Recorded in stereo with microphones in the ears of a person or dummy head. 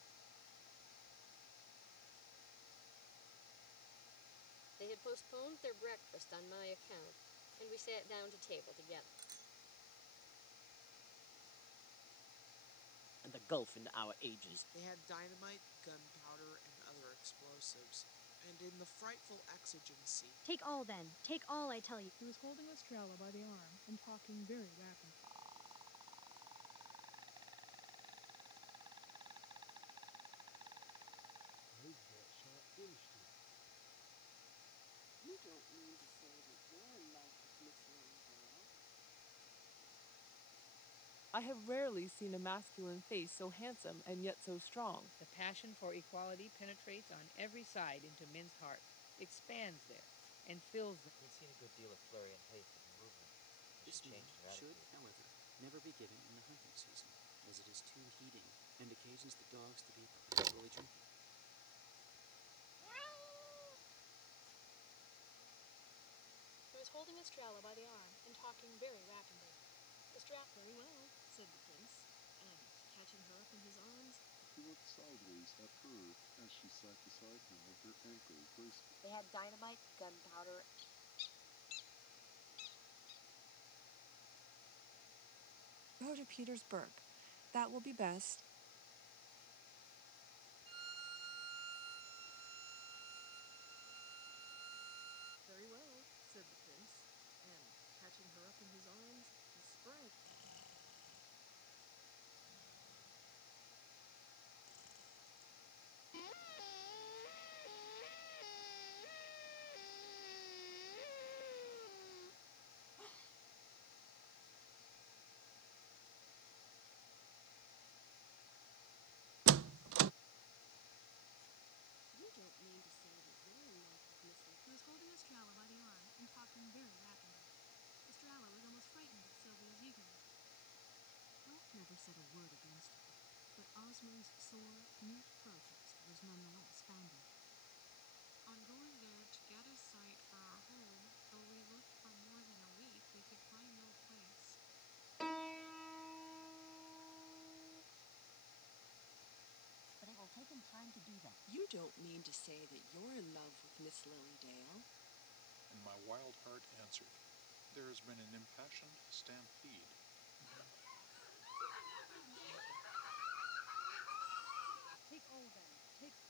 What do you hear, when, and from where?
4.8 s a woman speaking: 50° left (ahead or behind)
9.2 s a bicycle bell: 15° right (ahead or behind)
13.2 s a man speaking: 15° left (ahead or behind)
14.7 s a woman speaking: 55° left (ahead or behind)
20.4 s a woman speaking: 10° left (ahead or behind)
22.2 s a woman speaking: 55° left (ahead or behind)
25.2 s a rattle: 25° right (ahead or behind)
31.7 s a man speaking: 35° left (ahead or behind)
35.2 s a woman speaking: 15° left (ahead or behind)
41.3 s a woman speaking: 15° left (ahead or behind)
45.2 s a man speaking: 35° left (ahead or behind)
51.2 s a man speaking: 30° left (ahead or behind)
53.9 s a man speaking: 55° right (ahead or behind)
60.3 s tearing paper: 20° right (ahead or behind)
62.8 s a cat meowing: 5° left (ahead or behind)
66.7 s a woman speaking: 30° left (ahead or behind)
70.5 s a woman speaking: 30° left (ahead or behind)
74.6 s a man speaking: 30° left (ahead or behind)
79.0 s a woman speaking: 20° left (ahead or behind)
80.8 s a bird: 85° left
86.0 s a woman speaking: 40° right (ahead or behind)
90.7 s a violin: 30° right (ahead or behind)
95.5 s a woman speaking: 20° right (ahead or behind)
100.2 s snoring: 85° left
106.1 s a squeak: 50° left (ahead or behind)
113.0 s a sneeze: 10° left (ahead or behind)
119.5 s a door slam: 70° right (ahead or behind)
122.1 s a woman speaking: 65° left (ahead or behind)
124.7 s a woman speaking: 80° left
131.5 s a woman speaking: 65° left (ahead or behind)
138.5 s a woman speaking: 85° left
145.2 s a piano: 5° left (ahead or behind)
150.0 s a woman speaking: 15° left (ahead or behind)
151.5 s a woman speaking: 85° left
155.7 s a man speaking: 60° right (ahead or behind)
160.4 s a giggle: 70° left (ahead or behind)
165.1 s a woman speaking: 50° left (ahead or behind)